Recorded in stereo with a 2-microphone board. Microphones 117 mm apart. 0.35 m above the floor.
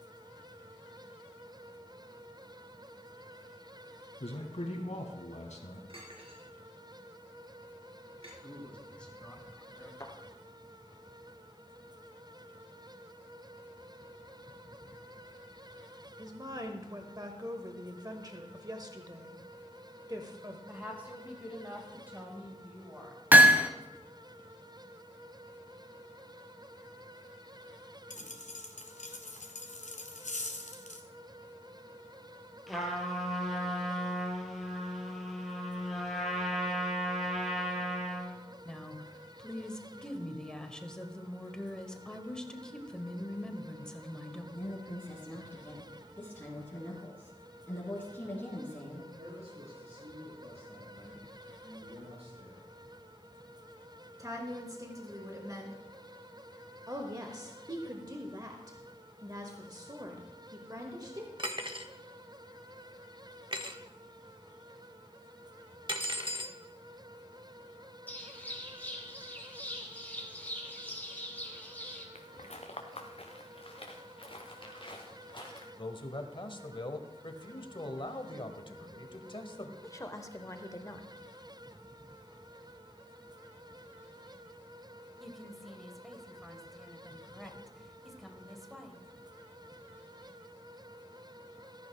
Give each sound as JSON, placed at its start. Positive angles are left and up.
{"t": 4.2, "sound": "a man speaking", "side_deg": 55, "distance_m": 2.5}
{"t": 5.9, "sound": "cutlery clinking", "side_deg": -50, "distance_m": 3.5}
{"t": 8.4, "sound": "a man speaking", "side_deg": 10, "distance_m": 3.5}
{"t": 10.0, "sound": "a thud", "side_deg": 30, "distance_m": 2.5}
{"t": 16.2, "sound": "a woman speaking", "side_deg": -30, "distance_m": 1.1}
{"t": 20.7, "sound": "a woman speaking", "side_deg": -15, "distance_m": 2.0}
{"t": 23.3, "sound": "hammering", "side_deg": -15, "distance_m": 1.0}
{"t": 28.1, "sound": "a dropped coin", "side_deg": 85, "distance_m": 1.4}
{"t": 32.7, "sound": "a trumpet", "side_deg": 0, "distance_m": 3.0}
{"t": 38.6, "sound": "a woman speaking", "side_deg": 5, "distance_m": 1.3}
{"t": 44.5, "sound": "a woman speaking", "side_deg": 15, "distance_m": 4.0}
{"t": 49.2, "sound": "a man speaking", "side_deg": -65, "distance_m": 6.0}
{"t": 54.2, "sound": "a woman speaking", "side_deg": -30, "distance_m": 4.0}
{"t": 56.9, "sound": "a woman speaking", "side_deg": -30, "distance_m": 1.2}
{"t": 61.4, "sound": "cutlery clinking", "side_deg": -40, "distance_m": 0.9}
{"t": 68.1, "sound": "a bird", "side_deg": 15, "distance_m": 2.5}
{"t": 72.2, "sound": "footsteps", "side_deg": 65, "distance_m": 1.6}
{"t": 75.8, "sound": "a man speaking", "side_deg": 45, "distance_m": 1.3}
{"t": 79.8, "sound": "a woman speaking", "side_deg": 25, "distance_m": 1.0}
{"t": 85.2, "sound": "a woman speaking", "side_deg": 0, "distance_m": 1.7}